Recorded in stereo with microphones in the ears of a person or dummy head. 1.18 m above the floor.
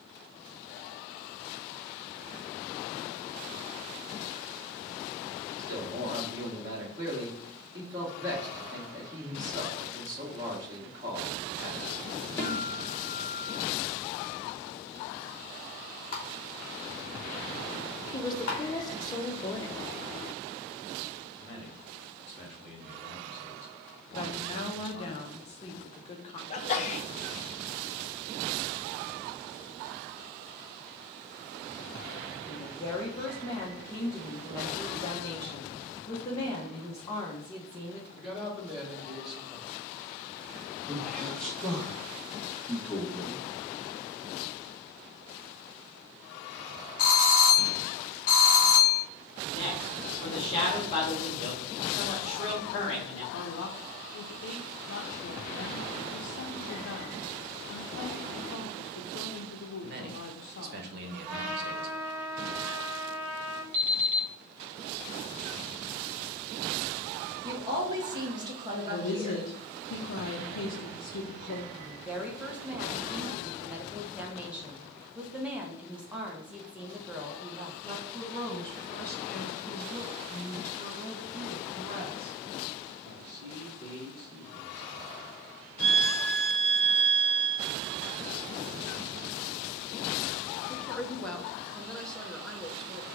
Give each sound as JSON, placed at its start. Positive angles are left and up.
{"t": 5.6, "sound": "a man speaking", "side_deg": -25, "distance_m": 1.5}
{"t": 12.4, "sound": "a guitar", "side_deg": 15, "distance_m": 1.2}
{"t": 16.1, "sound": "typing on a keyboard", "side_deg": 45, "distance_m": 1.1}
{"t": 18.1, "sound": "a woman speaking", "side_deg": 25, "distance_m": 0.7}
{"t": 21.4, "sound": "a man speaking", "side_deg": 40, "distance_m": 1.5}
{"t": 24.1, "sound": "a woman speaking", "side_deg": 35, "distance_m": 0.7}
{"t": 26.5, "sound": "a sneeze", "side_deg": 35, "distance_m": 0.5}
{"t": 32.5, "sound": "a woman speaking", "side_deg": 20, "distance_m": 0.9}
{"t": 38.1, "sound": "a man speaking", "side_deg": -5, "distance_m": 1.4}
{"t": 40.9, "sound": "a man speaking", "side_deg": 5, "distance_m": 1.0}
{"t": 47.0, "sound": "a doorbell", "side_deg": 50, "distance_m": 0.6}
{"t": 49.5, "sound": "a man speaking", "side_deg": 35, "distance_m": 1.5}
{"t": 53.3, "sound": "a woman speaking", "side_deg": 85, "distance_m": 0.6}
{"t": 59.8, "sound": "a man speaking", "side_deg": -65, "distance_m": 1.1}
{"t": 61.3, "sound": "a trumpet", "side_deg": -5, "distance_m": 1.1}
{"t": 63.7, "sound": "an alarm clock", "side_deg": -55, "distance_m": 1.1}
{"t": 67.4, "sound": "a woman speaking", "side_deg": -25, "distance_m": 1.0}
{"t": 68.9, "sound": "a woman speaking", "side_deg": 65, "distance_m": 0.6}
{"t": 71.7, "sound": "a woman speaking", "side_deg": -5, "distance_m": 0.6}
{"t": 77.8, "sound": "a woman speaking", "side_deg": 10, "distance_m": 2.0}
{"t": 83.0, "sound": "a man speaking", "side_deg": -10, "distance_m": 1.2}
{"t": 85.8, "sound": "a violin", "side_deg": -35, "distance_m": 1.7}
{"t": 90.7, "sound": "a woman speaking", "side_deg": 5, "distance_m": 0.6}